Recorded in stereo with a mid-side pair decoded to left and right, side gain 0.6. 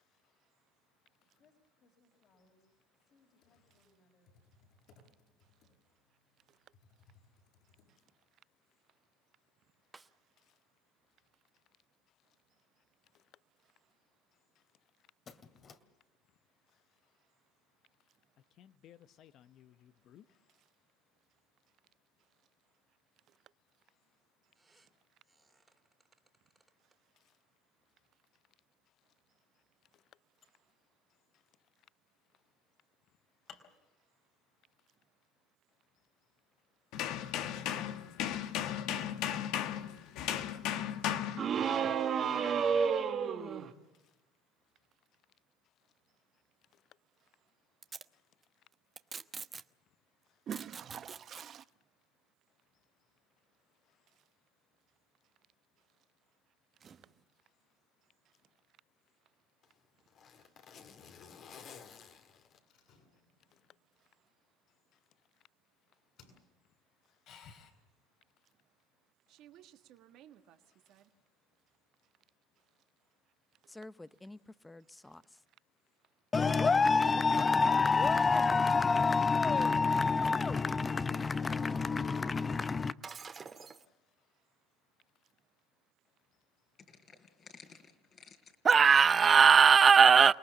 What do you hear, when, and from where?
1.2 s a woman speaking: 50° left, 4.5 m
3.4 s typing on a keyboard: 70° left, 9.5 m
9.9 s a snare drum: 15° right, 1.2 m
15.3 s a squeak: 40° left, 2 m
18.4 s a man speaking: 55° left, 0.8 m
24.6 s a squeak: 15° right, 2.5 m
30.4 s dishes clattering: 55° left, 4 m
36.9 s hammering: 70° left, 1.4 m
41.4 s a scream: 45° right, 1.6 m
47.8 s tape being pulled: 30° right, 0.9 m
50.5 s a toilet flushing: 45° right, 0.7 m
56.8 s a camera shutter: 40° right, 1.3 m
59.6 s a zipper: 50° left, 2.5 m
62.7 s a door slam: 60° left, 7.5 m
67.3 s breathing: 65° left, 4 m
69.3 s a woman speaking: 65° right, 1.6 m
73.7 s a woman speaking: 10° left, 0.7 m
76.3 s a clap: 25° left, 0.6 m
83.0 s breaking glass: 30° right, 1.6 m
86.8 s crushing: 40° left, 3 m
88.7 s a scream: 30° right, 0.6 m